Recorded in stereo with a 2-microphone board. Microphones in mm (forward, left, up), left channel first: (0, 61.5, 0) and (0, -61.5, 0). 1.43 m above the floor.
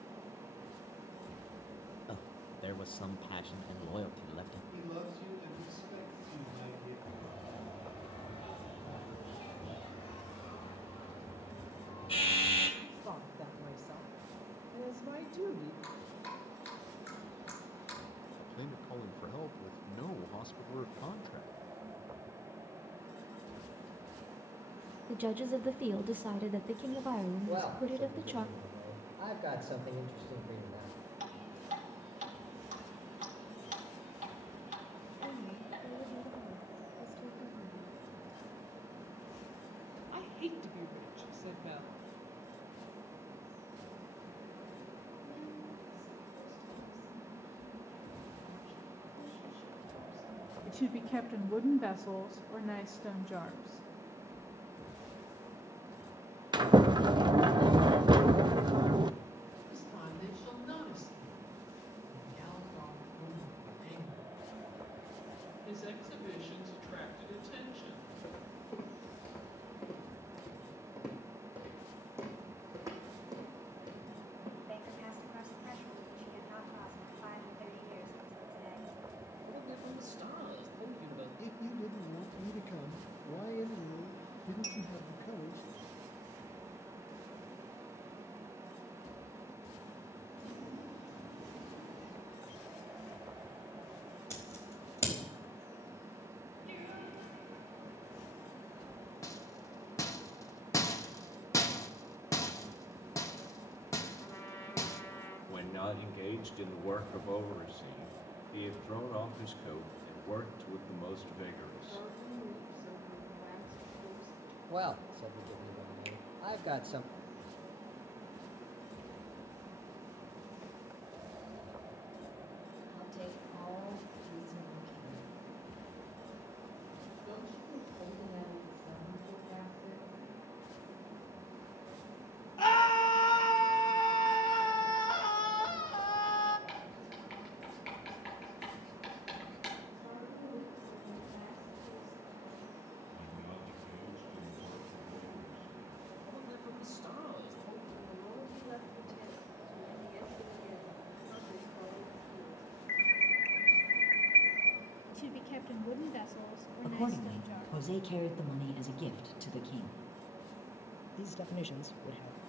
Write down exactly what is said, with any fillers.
Oh, there was some passion and loyalty left in. He loves you and expects you, my dear. Thought that myself. As my duty. A claimant calling for help with no hospital or contract. The judges of the field decided that the King of Ireland was well, acquitted of the charge. I've got something interesting for you now. I hate to be rich, said Belle. It should be kept in wooden vessels or nice stone jars. This time they shall notice thee. The gallant whom angry. His exhibitions attracted attention. The baker passed across the threshold which he had not crossed for five and thirty years until today. What different the stars thinking about if you didn't want me to come, why in the world didn't you have the courage? When not engaged in the work of overseeing, he had thrown off his coat and worked with the most vigorous. Well, said the bibliomaniac, I've got some... I'll take all reasonable care. Don't you think holding out some people captive? To be kept in wooden vessels or Accordingly, nice Jose carried the money as a gift to the king. These definitions would have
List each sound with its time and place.
2.1 s a man speaking: 40° left (ahead or behind), 0.7 m
4.7 s a man speaking: 40° right (ahead or behind), 4 m
7.0 s a bell: 45° left (ahead or behind), 3.5 m
12.8 s a woman speaking: 25° right (ahead or behind), 1.7 m
15.8 s dripping: 15° left (ahead or behind), 7.5 m
18.4 s a man speaking: 40° left (ahead or behind), 0.6 m
25.1 s a woman speaking: 15° right (ahead or behind), 1.1 m
27.5 s a man speaking: 55° right (ahead or behind), 1.9 m
31.2 s dripping: 80° right, 2.5 m
35.2 s a woman speaking: 20° left (ahead or behind), 1.4 m
40.1 s a woman speaking: 60° right (ahead or behind), 1.4 m
45.2 s a woman speaking: 60° right (ahead or behind), 6.5 m
50.6 s a woman speaking: centre (ahead or behind), 0.7 m
56.5 s a sliding door: 35° right (ahead or behind), 0.7 m
59.7 s a woman speaking: 10° left (ahead or behind), 6 m
65.6 s a woman speaking: centre (ahead or behind), 8 m
68.2 s footsteps: 20° left (ahead or behind), 4.5 m; by 74.5 s 40° right (ahead or behind), 4.5 m
74.6 s a woman speaking: 10° right (ahead or behind), 3.5 m
79.5 s a man speaking: 75° right (ahead or behind), 2 m
81.4 s a man speaking: 20° left (ahead or behind), 1.5 m
84.6 s a clink: 30° left (ahead or behind), 2 m
90.4 s a splash: 5° right (ahead or behind), 5 m
94.3 s scissors: 20° left (ahead or behind), 5 m
96.7 s singing: 70° right (ahead or behind), 6 m
99.2 s a rattle: 25° left (ahead or behind), 1.0 m
104.2 s a trumpet: 15° left (ahead or behind), 1.9 m
105.5 s a man speaking: 30° left (ahead or behind), 1.4 m
111.8 s a woman speaking: 10° right (ahead or behind), 4 m
114.7 s a man speaking: 45° right (ahead or behind), 0.9 m
116.0 s a finger snap: 45° right (ahead or behind), 1.0 m
122.9 s a woman speaking: centre (ahead or behind), 7 m
127.2 s a woman speaking: 45° right (ahead or behind), 4.5 m
132.6 s a scream: 35° left (ahead or behind), 1.7 m
136.7 s writing: centre (ahead or behind), 8.5 m
139.9 s a woman speaking: 65° right (ahead or behind), 7.5 m
143.1 s a man speaking: 75° right (ahead or behind), 8 m
146.3 s a man speaking: 25° right (ahead or behind), 3 m
147.9 s a woman speaking: 5° right (ahead or behind), 5 m
152.9 s an alarm: 20° left (ahead or behind), 1.2 m
155.1 s a woman speaking: 75° left (ahead or behind), 1.0 m
156.8 s a man speaking: 45° left (ahead or behind), 1.5 m
161.2 s a man speaking: 55° left (ahead or behind), 0.5 m